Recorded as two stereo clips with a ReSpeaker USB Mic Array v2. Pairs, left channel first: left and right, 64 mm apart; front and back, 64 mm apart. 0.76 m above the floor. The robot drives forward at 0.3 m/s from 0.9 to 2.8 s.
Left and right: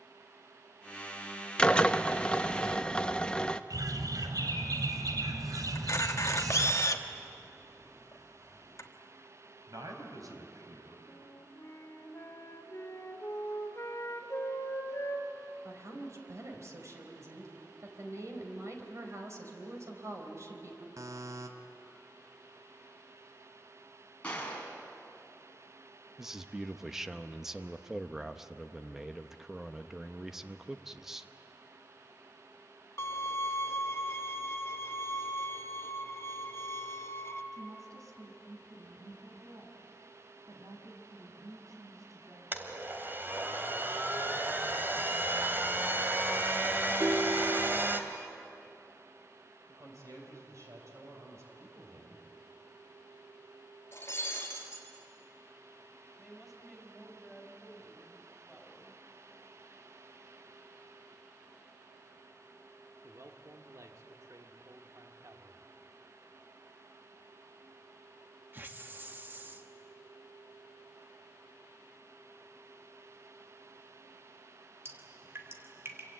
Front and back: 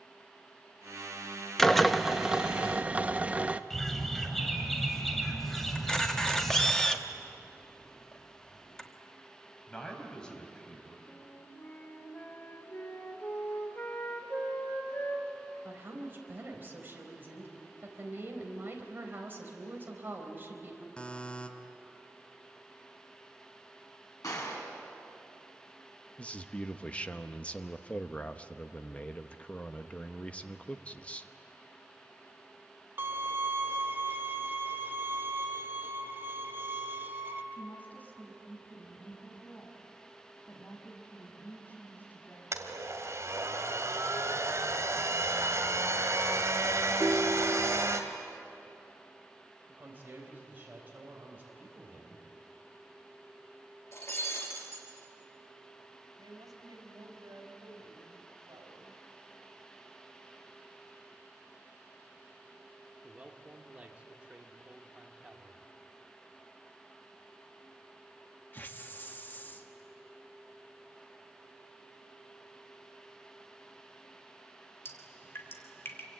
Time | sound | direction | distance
1.6 | a drill | 65° left | 0.7 m
3.7 | a bird | 85° right | 2 m
5.8 | a camera shutter | 75° left | 1.4 m
9.7 | a man speaking | 75° right | 4 m
11.1 | a flute | 50° left | 3 m
15.7 | a woman speaking | 125° right | 4 m
21.0 | a buzzer | 70° right | 1.5 m
24.2 | a gunshot | 20° left | 6.5 m
26.2 | a man speaking | 20° right | 0.8 m
33.0 | a violin | 130° left | 2 m
37.5 | a woman speaking | 65° right | 4.5 m
42.5 | a blender | 145° right | 2 m
47.0 | a ringtone | 130° right | 1.1 m
49.7 | a woman speaking | 120° right | 3.5 m
53.9 | breaking glass | 40° left | 5.5 m
56.2 | a woman speaking | 170° right | 5 m
63.0 | a man speaking | 115° right | 2.0 m
68.5 | a hiss | 50° right | 1.4 m
74.8 | dripping | 50° right | 2.5 m